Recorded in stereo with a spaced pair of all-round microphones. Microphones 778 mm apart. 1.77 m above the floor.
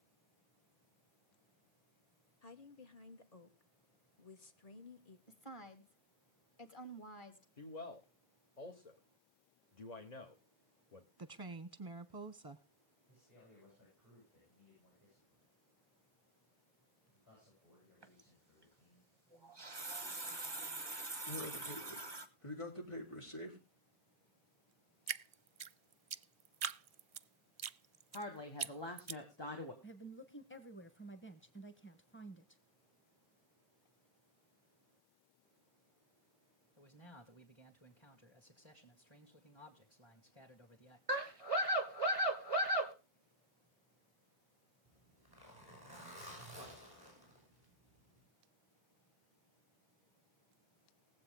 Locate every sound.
2.4 s a woman speaking: 55° left (ahead or behind), 1.5 m
5.3 s a woman speaking: 40° left (ahead or behind), 2 m
7.6 s a man speaking: 60° left (ahead or behind), 1.4 m
11.2 s a woman speaking: 30° right (ahead or behind), 0.8 m
13.1 s a man speaking: 25° right (ahead or behind), 9 m
18.0 s a running tap: 30° right (ahead or behind), 1.2 m
21.3 s a man speaking: 40° left (ahead or behind), 4 m
25.1 s dripping: 55° right (ahead or behind), 0.5 m
28.1 s a woman speaking: 35° left (ahead or behind), 1.7 m
29.8 s a woman speaking: 15° left (ahead or behind), 1.2 m
36.8 s a man speaking: 35° left (ahead or behind), 2 m
41.1 s a scream: 45° right (ahead or behind), 2.5 m
44.9 s a zipper: 30° right (ahead or behind), 6 m